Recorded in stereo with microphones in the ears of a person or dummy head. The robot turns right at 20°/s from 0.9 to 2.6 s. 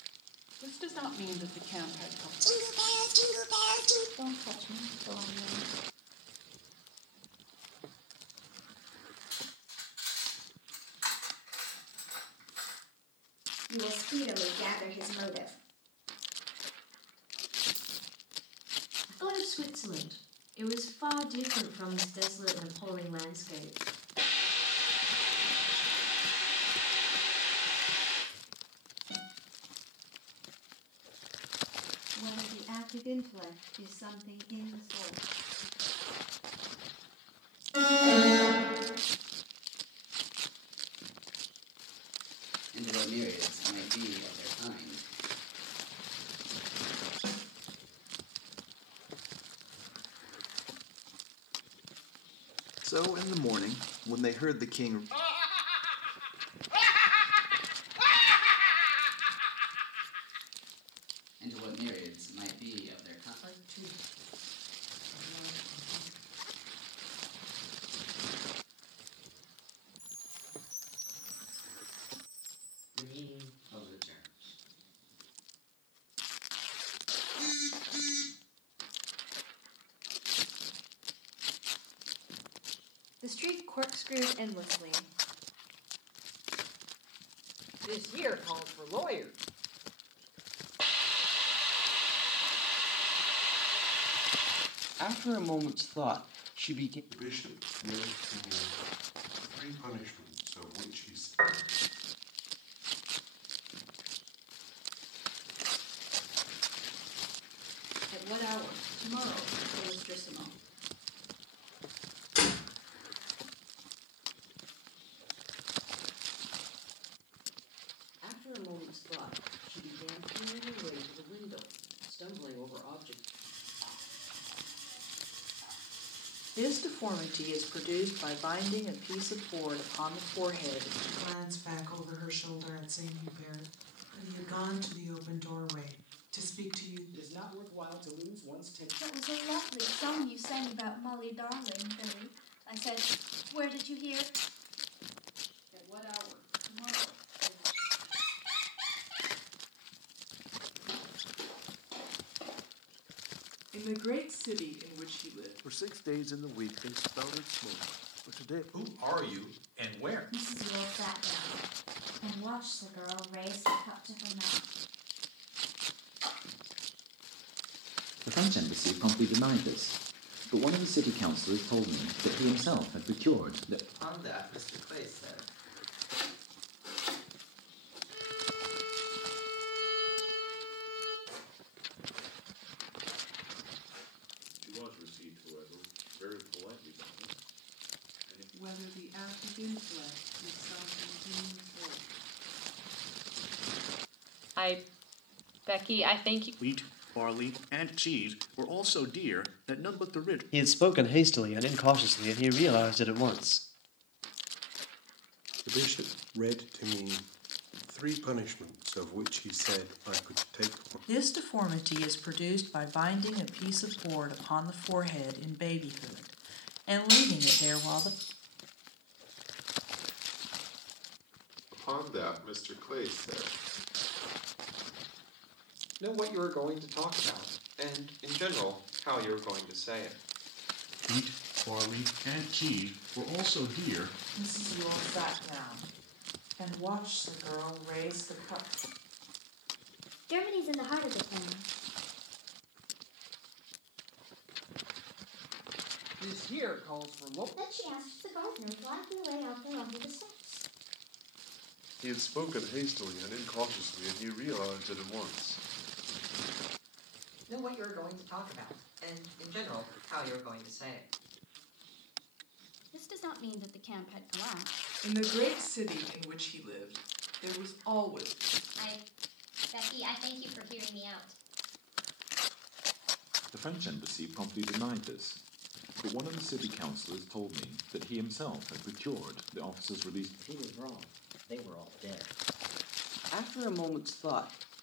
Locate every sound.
0.6 s a woman speaking: 10° left (ahead or behind), 1.4 m; by 2.3 s 20° right (ahead or behind), 1.4 m
2.4 s singing: 75° right (ahead or behind), 0.8 m; by 4.1 s 70° right (ahead or behind), 0.8 m
4.2 s a woman speaking: 50° right (ahead or behind), 1.6 m
9.3 s cutlery clinking: 55° right (ahead or behind), 3 m
13.7 s a woman speaking: 60° right (ahead or behind), 4 m
17.8 s a dropped coin: 70° right (ahead or behind), 3 m
19.1 s a woman speaking: 20° right (ahead or behind), 4 m
24.2 s a hiss: 15° right (ahead or behind), 4.5 m
29.1 s a guitar: 85° right, 2.5 m
32.1 s a woman speaking: 55° right (ahead or behind), 6 m
37.7 s an alarm: 20° right (ahead or behind), 0.6 m
42.7 s a man speaking: 55° right (ahead or behind), 4.5 m
47.2 s a snare drum: 80° right, 1.4 m
52.8 s a man speaking: 70° left (ahead or behind), 0.6 m
55.1 s laughter: 45° left (ahead or behind), 1.2 m
61.4 s a man speaking: 60° right (ahead or behind), 3 m
63.4 s a man speaking: 80° right, 2.5 m
70.0 s a chime: 70° right (ahead or behind), 5.5 m
73.0 s a man speaking: 65° right (ahead or behind), 5.5 m
77.4 s a phone buzzing: 60° right (ahead or behind), 2.5 m
83.2 s a woman speaking: 50° right (ahead or behind), 1.0 m
87.9 s a woman speaking: 10° right (ahead or behind), 1.1 m
90.8 s a hiss: 5° right (ahead or behind), 0.7 m
95.0 s a woman speaking: 5° right (ahead or behind), 0.6 m
97.1 s a man speaking: 10° right (ahead or behind), 2 m
101.4 s a piano: 55° right (ahead or behind), 1.9 m
108.1 s a woman speaking: 50° right (ahead or behind), 2.5 m
112.3 s a door slam: 35° left (ahead or behind), 1.4 m
118.2 s a woman speaking: 35° right (ahead or behind), 2.5 m
123.3 s cutlery clinking: 80° right, 7 m
126.6 s a woman speaking: 15° left (ahead or behind), 1.3 m
131.0 s a woman speaking: 70° right (ahead or behind), 3.5 m
137.1 s a man speaking: 75° right (ahead or behind), 1.6 m
139.0 s a woman speaking: 25° left (ahead or behind), 1.6 m
144.3 s a camera shutter: 30° right (ahead or behind), 1.4 m
145.7 s a woman speaking: 90° right, 3 m
147.7 s a squeak: 20° right (ahead or behind), 5 m
150.9 s footsteps: 45° right (ahead or behind), 4 m; by 152.7 s 25° right (ahead or behind), 3.5 m
153.7 s a woman speaking: 70° right (ahead or behind), 3 m
155.6 s a man speaking: 75° left (ahead or behind), 0.5 m
158.7 s a man speaking: 80° right, 2 m
160.3 s a woman speaking: 55° right (ahead or behind), 2 m
163.7 s a pop: 60° right (ahead or behind), 3 m
166.2 s a splash: 50° right (ahead or behind), 3 m
168.3 s a man speaking: 65° right (ahead or behind), 0.6 m
173.9 s a man speaking: 70° right (ahead or behind), 5 m
176.1 s chopping: 10° right (ahead or behind), 1.3 m
178.1 s a violin: 60° right (ahead or behind), 7 m
181.3 s footsteps: 65° right (ahead or behind), 4 m; by 184.2 s 60° right (ahead or behind), 4.5 m
184.6 s a man speaking: 65° right (ahead or behind), 5.5 m
188.5 s a woman speaking: 50° right (ahead or behind), 5 m
194.6 s a woman speaking: 10° right (ahead or behind), 0.6 m
196.6 s a man speaking: 65° left (ahead or behind), 0.6 m
200.5 s a man speaking: 35° left (ahead or behind), 0.5 m
205.7 s a man speaking: 65° right (ahead or behind), 0.7 m
211.1 s a woman speaking: 70° left (ahead or behind), 0.9 m
217.1 s breaking glass: 30° right (ahead or behind), 3.5 m
220.1 s a ringtone: 65° right (ahead or behind), 3.5 m
221.7 s a man speaking: 40° right (ahead or behind), 4.5 m
226.0 s a man speaking: 65° right (ahead or behind), 1.6 m
231.1 s a man speaking: 25° right (ahead or behind), 1.0 m
234.4 s a woman speaking: 70° right (ahead or behind), 1.8 m
238.8 s a clink: 50° right (ahead or behind), 2.0 m
240.3 s a woman speaking: 80° left, 0.8 m
246.2 s a woman speaking: 25° right (ahead or behind), 1.8 m
247.6 s a woman speaking: 45° right (ahead or behind), 1.5 m
252.0 s a man speaking: 10° left (ahead or behind), 0.9 m
257.5 s a man speaking: 85° right, 6 m
262.9 s a woman speaking: 85° left, 0.8 m
265.0 s a woman speaking: 85° right, 2 m
268.8 s a woman speaking: 50° right (ahead or behind), 3.5 m
273.5 s a man speaking: 10° right (ahead or behind), 0.5 m
280.4 s a man speaking: 5° left (ahead or behind), 1.3 m
283.3 s a woman speaking: 30° left (ahead or behind), 0.8 m